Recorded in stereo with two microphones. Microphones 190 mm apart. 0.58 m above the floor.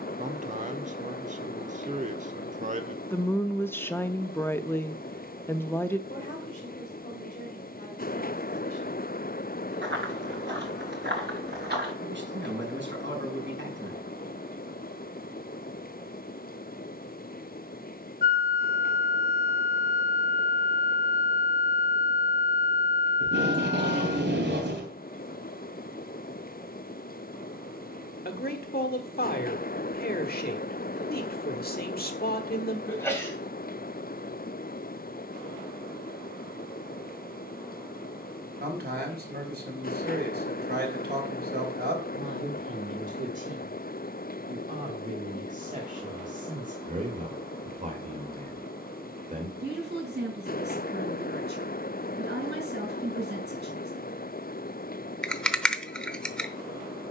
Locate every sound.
0.2 s a man speaking: 40° right (ahead or behind), 1.2 m
3.1 s a woman speaking: 10° left (ahead or behind), 0.6 m
6.1 s a woman speaking: 40° left (ahead or behind), 3 m
9.8 s running footsteps: 75° right (ahead or behind), 5.5 m; by 11.9 s 55° right (ahead or behind), 5.5 m
12.0 s a man speaking: 75° right (ahead or behind), 6 m
18.2 s a flute: 50° left (ahead or behind), 0.8 m
23.2 s tape being pulled: 70° right (ahead or behind), 3 m
28.2 s a man speaking: 55° left (ahead or behind), 1.4 m
32.9 s a sneeze: 10° left (ahead or behind), 3.5 m
38.6 s a man speaking: 60° right (ahead or behind), 3.5 m
42.1 s a woman speaking: 40° right (ahead or behind), 1.8 m
46.9 s a man speaking: 40° right (ahead or behind), 1.9 m
49.6 s a woman speaking: 65° right (ahead or behind), 5 m
55.2 s a rattle: 5° left (ahead or behind), 0.8 m